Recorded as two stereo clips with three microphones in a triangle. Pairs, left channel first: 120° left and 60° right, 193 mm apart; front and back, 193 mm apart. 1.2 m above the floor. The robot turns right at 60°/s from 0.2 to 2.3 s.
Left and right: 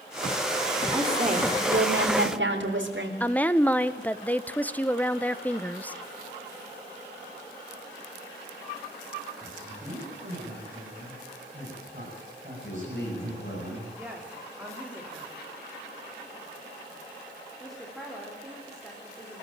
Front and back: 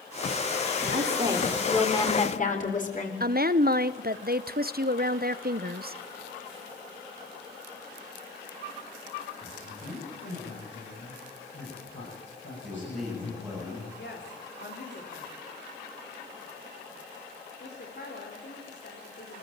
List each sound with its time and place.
0.9 s a woman speaking: 130° right, 4 m; by 3.1 s 50° right, 4 m
3.2 s a woman speaking: 160° right, 0.8 m
9.4 s a man speaking: 10° right, 7 m
12.6 s a man speaking: 90° left, 8 m
14.0 s a woman speaking: 25° left, 3.5 m
17.6 s a woman speaking: 30° left, 3.5 m